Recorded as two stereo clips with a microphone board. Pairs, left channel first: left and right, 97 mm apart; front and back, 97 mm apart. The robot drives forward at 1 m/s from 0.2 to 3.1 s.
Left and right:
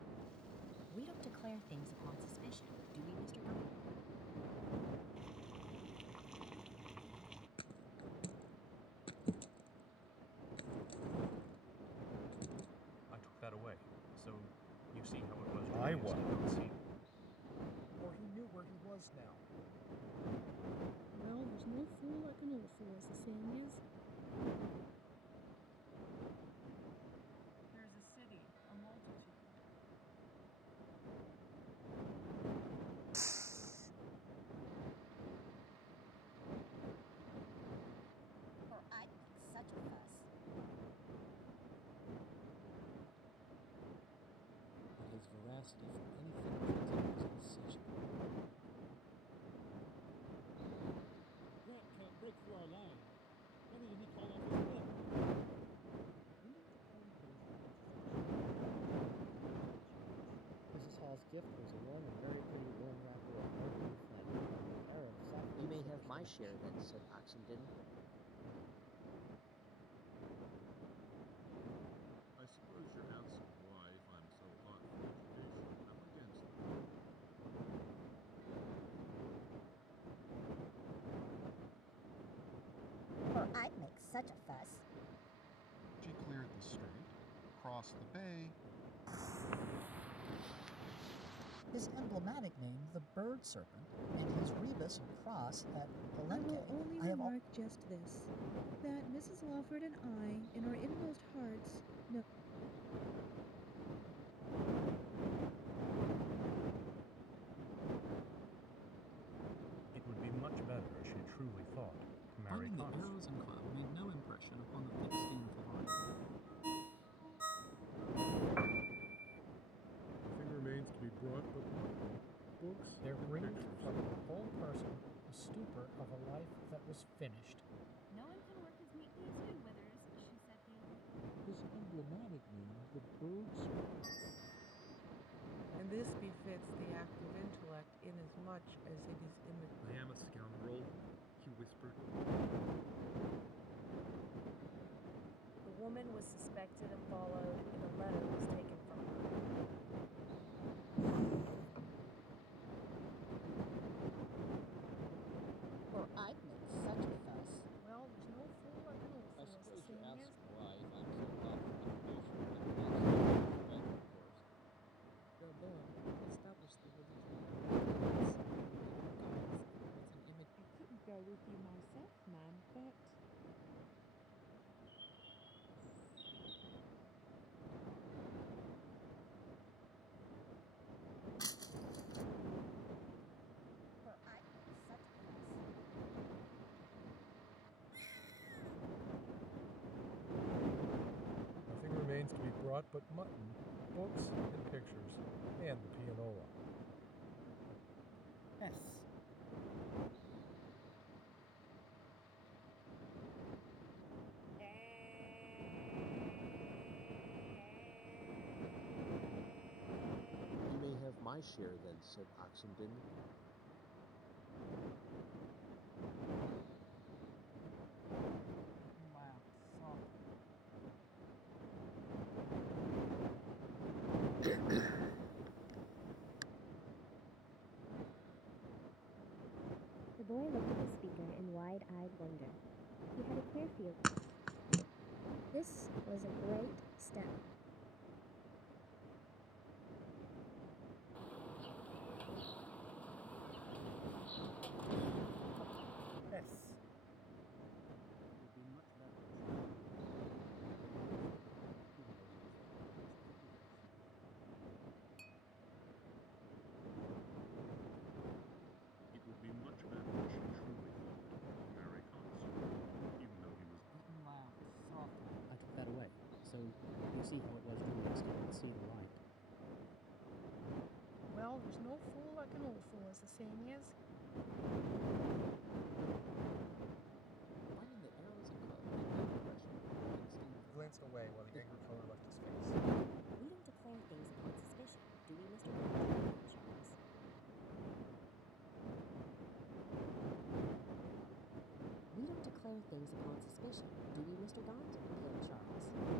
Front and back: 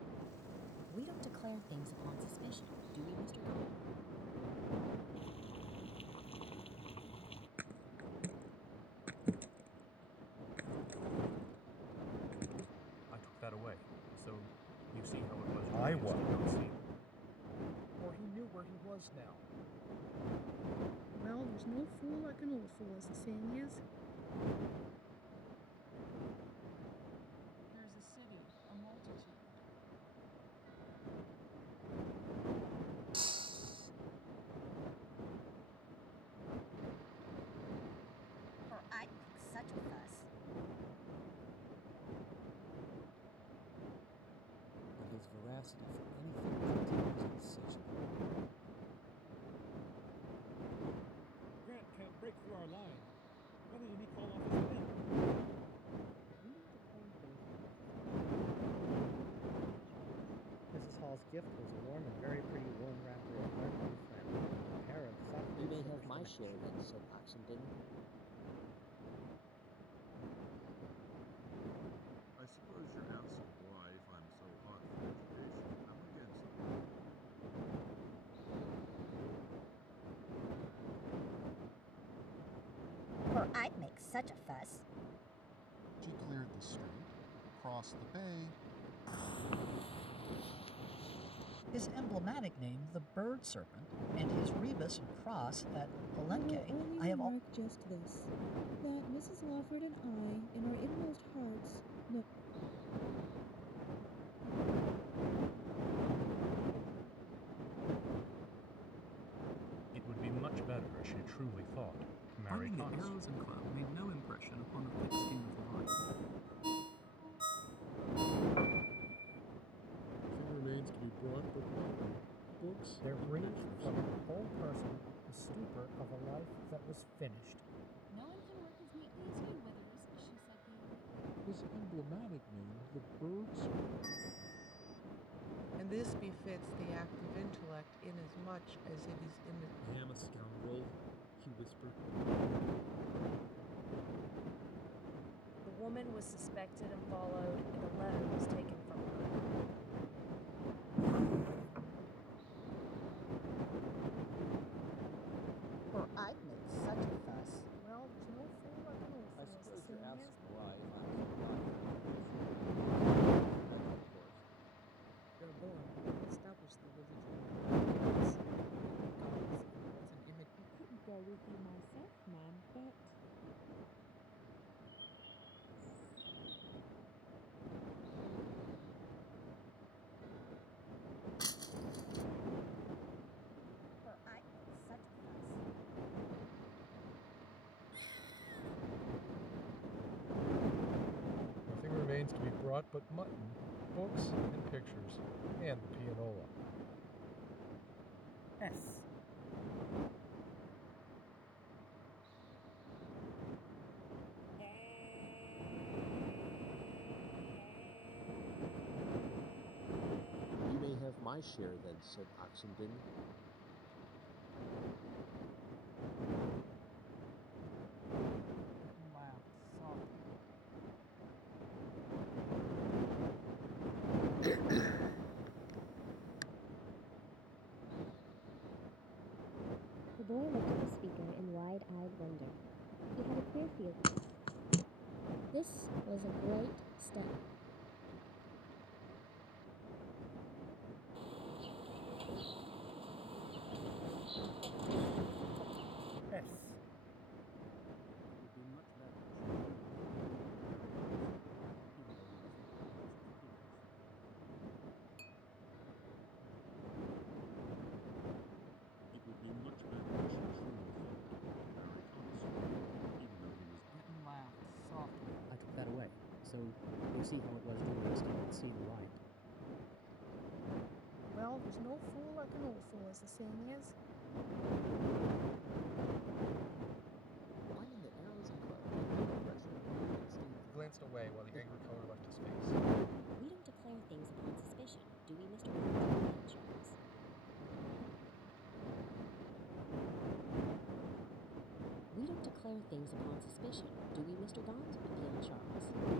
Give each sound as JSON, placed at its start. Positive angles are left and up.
{"t": 0.9, "sound": "a woman speaking", "azimuth_deg": 145}
{"t": 5.2, "sound": "boiling", "azimuth_deg": -5}
{"t": 7.6, "sound": "a thud", "azimuth_deg": 110}
{"t": 13.1, "sound": "a man speaking", "azimuth_deg": 25}
{"t": 15.7, "sound": "a man speaking", "azimuth_deg": -25}
{"t": 18.0, "sound": "a woman speaking", "azimuth_deg": 125}
{"t": 21.1, "sound": "a woman speaking", "azimuth_deg": -85}
{"t": 27.7, "sound": "a woman speaking", "azimuth_deg": 155}
{"t": 33.1, "sound": "breaking glass", "azimuth_deg": -150}
{"t": 38.7, "sound": "a woman speaking", "azimuth_deg": -85}
{"t": 45.0, "sound": "a man speaking", "azimuth_deg": 50}
{"t": 51.6, "sound": "a man speaking", "azimuth_deg": 65}
{"t": 56.4, "sound": "a woman speaking", "azimuth_deg": 105}
{"t": 60.7, "sound": "a man speaking", "azimuth_deg": -65}
{"t": 65.6, "sound": "a man speaking", "azimuth_deg": -5}
{"t": 72.4, "sound": "a man speaking", "azimuth_deg": -130}
{"t": 83.3, "sound": "a woman speaking", "azimuth_deg": 90}
{"t": 86.0, "sound": "a man speaking", "azimuth_deg": 165}
{"t": 89.1, "sound": "footsteps", "azimuth_deg": -40}
{"t": 91.7, "sound": "a man speaking", "azimuth_deg": -80}
{"t": 96.3, "sound": "a woman speaking", "azimuth_deg": 5}
{"t": 109.9, "sound": "a man speaking", "azimuth_deg": -105}
{"t": 112.5, "sound": "a man speaking", "azimuth_deg": 60}
{"t": 115.1, "sound": "a ringtone", "azimuth_deg": -160}
{"t": 118.6, "sound": "a piano", "azimuth_deg": -15}
{"t": 120.2, "sound": "a man speaking", "azimuth_deg": 20}
{"t": 123.0, "sound": "a man speaking", "azimuth_deg": -175}
{"t": 128.1, "sound": "a woman speaking", "azimuth_deg": 165}
{"t": 131.5, "sound": "a man speaking", "azimuth_deg": 90}
{"t": 134.0, "sound": "a bell", "azimuth_deg": 50}
{"t": 135.8, "sound": "a woman speaking", "azimuth_deg": -105}
{"t": 139.8, "sound": "a man speaking", "azimuth_deg": -15}
{"t": 145.7, "sound": "a woman speaking", "azimuth_deg": -80}
{"t": 151.0, "sound": "a drawer", "azimuth_deg": 110}
{"t": 155.9, "sound": "a woman speaking", "azimuth_deg": -55}
{"t": 157.8, "sound": "a woman speaking", "azimuth_deg": 10}
{"t": 159.4, "sound": "a man speaking", "azimuth_deg": 60}
{"t": 165.4, "sound": "a woman speaking", "azimuth_deg": 130}
{"t": 170.6, "sound": "a woman speaking", "azimuth_deg": 0}
{"t": 174.9, "sound": "a bird", "azimuth_deg": 50}
{"t": 181.4, "sound": "breaking glass", "azimuth_deg": 45}
{"t": 184.1, "sound": "a woman speaking", "azimuth_deg": -50}
{"t": 187.9, "sound": "a baby crying", "azimuth_deg": -140}
{"t": 191.7, "sound": "a man speaking", "azimuth_deg": -60}
{"t": 198.6, "sound": "a man speaking", "azimuth_deg": 65}
{"t": 204.6, "sound": "singing", "azimuth_deg": -10}
{"t": 210.7, "sound": "a man speaking", "azimuth_deg": 45}
{"t": 218.8, "sound": "a man speaking", "azimuth_deg": 140}
{"t": 224.4, "sound": "throat clearing", "azimuth_deg": -45}
{"t": 230.2, "sound": "a woman speaking", "azimuth_deg": 160}
{"t": 234.0, "sound": "a thud", "azimuth_deg": 5}
{"t": 235.5, "sound": "a woman speaking", "azimuth_deg": -150}
{"t": 241.2, "sound": "a bird", "azimuth_deg": 165}
{"t": 246.3, "sound": "a man speaking", "azimuth_deg": -125}
{"t": 248.3, "sound": "a man speaking", "azimuth_deg": -40}
{"t": 255.2, "sound": "a clink", "azimuth_deg": 180}
{"t": 259.1, "sound": "a man speaking", "azimuth_deg": -165}
{"t": 263.9, "sound": "a man speaking", "azimuth_deg": -90}
{"t": 265.5, "sound": "a man speaking", "azimuth_deg": 135}
{"t": 271.3, "sound": "a woman speaking", "azimuth_deg": -165}
{"t": 277.8, "sound": "a man speaking", "azimuth_deg": 50}
{"t": 280.6, "sound": "a man speaking", "azimuth_deg": 65}
{"t": 283.3, "sound": "a woman speaking", "azimuth_deg": 155}
{"t": 292.1, "sound": "a woman speaking", "azimuth_deg": 35}